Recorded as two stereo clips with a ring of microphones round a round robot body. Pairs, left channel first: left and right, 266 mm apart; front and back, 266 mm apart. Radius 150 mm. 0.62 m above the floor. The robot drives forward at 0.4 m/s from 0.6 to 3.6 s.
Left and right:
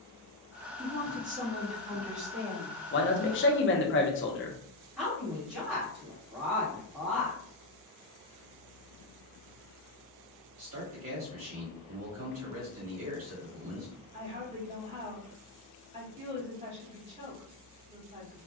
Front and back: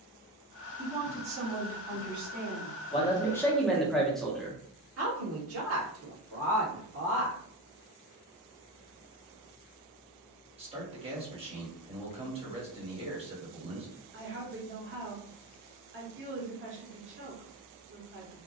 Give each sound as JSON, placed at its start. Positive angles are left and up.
{"t": 0.8, "sound": "a woman speaking", "azimuth_deg": -115, "distance_m": 1.1}
{"t": 2.9, "sound": "a man speaking", "azimuth_deg": 60, "distance_m": 0.8}
{"t": 5.0, "sound": "a woman speaking", "azimuth_deg": 180, "distance_m": 1.6}
{"t": 10.6, "sound": "a man speaking", "azimuth_deg": -115, "distance_m": 1.4}
{"t": 14.1, "sound": "a woman speaking", "azimuth_deg": -150, "distance_m": 1.6}